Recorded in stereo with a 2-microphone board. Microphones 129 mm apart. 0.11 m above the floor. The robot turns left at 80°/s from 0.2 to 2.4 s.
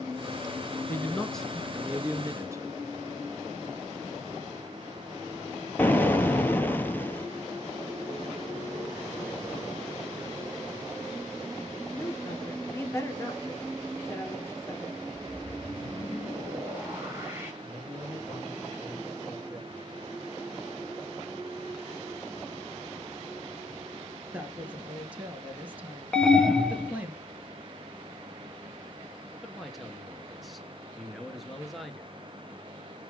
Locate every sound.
0.9 s a man speaking: 15° left (ahead or behind), 1.1 m; by 2.6 s 25° right (ahead or behind), 1.1 m
5.8 s an explosion: 15° left (ahead or behind), 1.0 m
11.9 s a woman speaking: 20° left (ahead or behind), 2.5 m
15.1 s a whoosh: 15° right (ahead or behind), 6 m
17.6 s a man speaking: centre (ahead or behind), 3 m
24.3 s a woman speaking: 10° right (ahead or behind), 2 m
26.1 s an alarm: 5° left (ahead or behind), 0.9 m
29.4 s a man speaking: centre (ahead or behind), 1.4 m